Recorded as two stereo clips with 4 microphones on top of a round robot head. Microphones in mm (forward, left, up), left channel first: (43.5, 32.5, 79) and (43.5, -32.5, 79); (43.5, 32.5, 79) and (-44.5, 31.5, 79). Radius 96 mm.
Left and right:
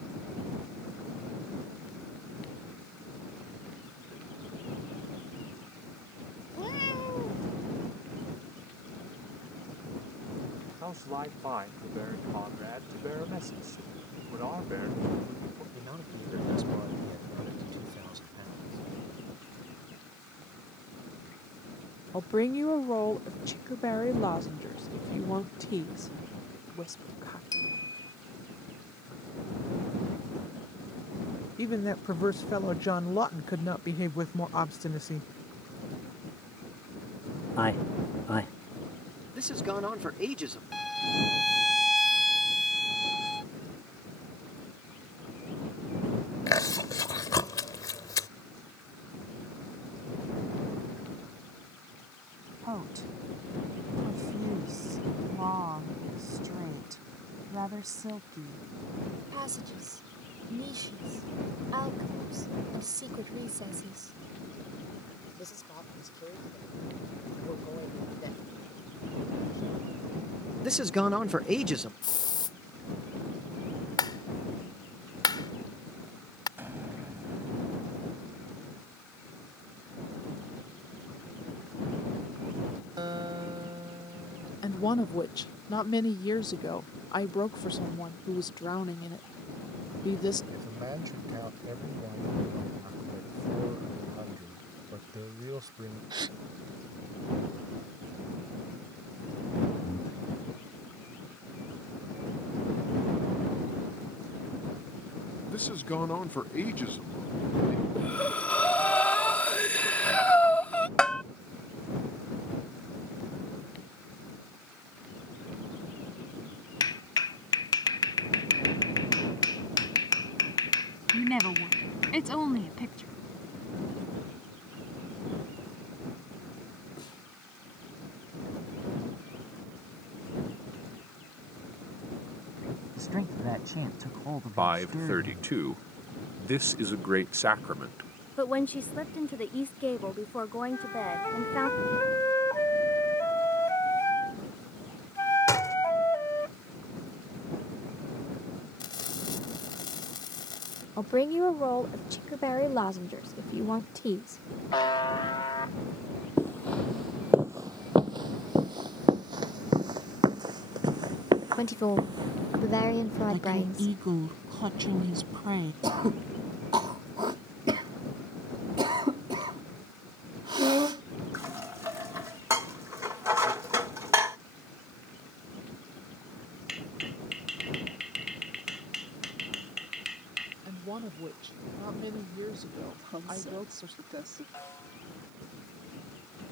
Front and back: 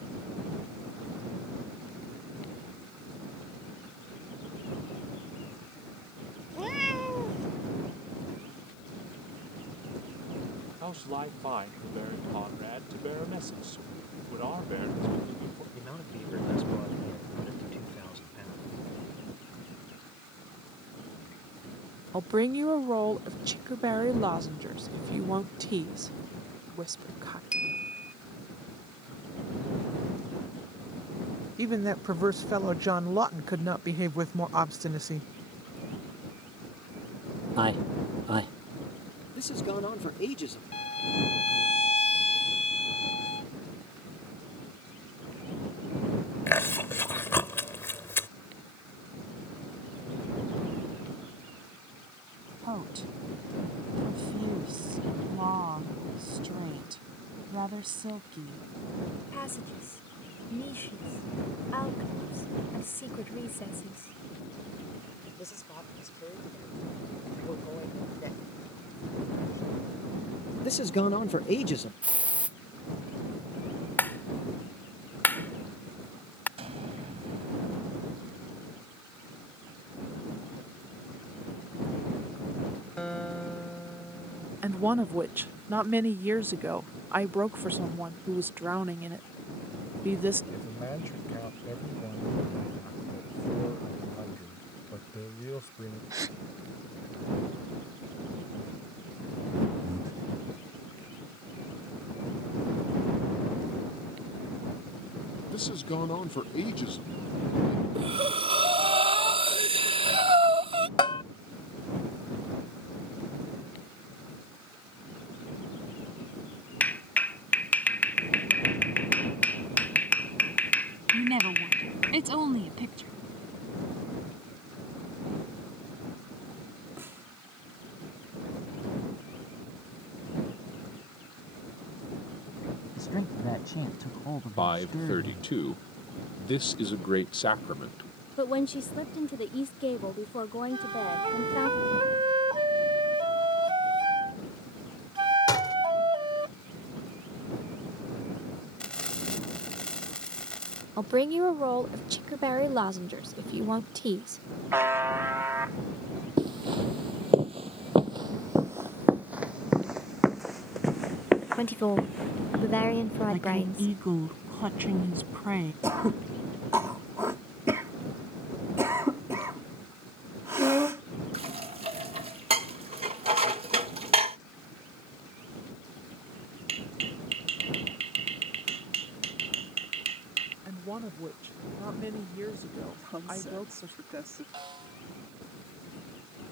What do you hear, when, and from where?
6.5 s a cat meowing: 95° left
10.8 s a man speaking: 145° right
15.7 s a man speaking: 80° right
22.1 s a woman speaking: 140° left
27.5 s a clink: 110° left
31.6 s a woman speaking: 135° left
37.6 s a man speaking: 150° left
39.4 s a man speaking: 15° right
40.7 s a violin: straight ahead
46.5 s chewing: 65° left
52.6 s a woman speaking: 140° right
59.3 s a woman speaking: 70° right
65.4 s a man speaking: 60° left
70.6 s a man speaking: 15° right
72.0 s a hiss: 105° left
74.0 s a clap: 70° left
76.6 s an explosion: 160° right
83.0 s a guitar: 80° right
84.6 s a woman speaking: 115° left
90.5 s a man speaking: 65° right
96.1 s a gasp: 120° right
99.8 s breathing: 125° left
105.5 s a man speaking: 25° left
108.0 s breathing: 165° left
111.0 s a bell: 15° left
116.8 s a clap: 75° left
121.1 s a woman speaking: 170° left
127.0 s a snare drum: 120° left
133.0 s a man speaking: 55° right
134.6 s a man speaking: 40° right
138.4 s a woman speaking: 25° left
140.7 s a flute: 150° left
145.5 s a door slam: 50° left
148.8 s frying: 80° left
151.0 s a woman speaking: 145° left
154.7 s a buzzer: 120° left
156.4 s footsteps: 160° left; by 162.6 s 85° right
161.6 s a woman speaking: 65° left
163.3 s a woman speaking: 105° right
165.8 s throat clearing: 110° right
171.3 s dishes clattering: 155° right
176.7 s a clap: 175° right
180.7 s a woman speaking: 110° right
183.0 s a woman speaking: 110° right
184.5 s a snare drum: 150° left